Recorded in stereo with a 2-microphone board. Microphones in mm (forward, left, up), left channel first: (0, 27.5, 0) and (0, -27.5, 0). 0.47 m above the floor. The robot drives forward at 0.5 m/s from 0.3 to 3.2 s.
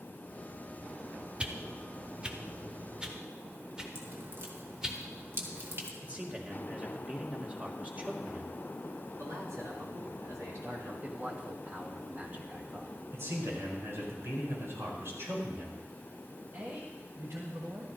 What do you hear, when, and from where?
1.4 s a whoosh: 20° right (ahead or behind), 0.8 m; by 5.0 s 15° right (ahead or behind), 1.1 m
4.0 s dripping: 50° right (ahead or behind), 1.6 m
6.0 s a man speaking: 30° right (ahead or behind), 1.7 m
9.2 s a man speaking: 75° right (ahead or behind), 4 m
11.0 s a man speaking: 35° right (ahead or behind), 1.5 m
13.1 s a man speaking: 50° right (ahead or behind), 4 m
16.5 s a man speaking: 65° right (ahead or behind), 2.5 m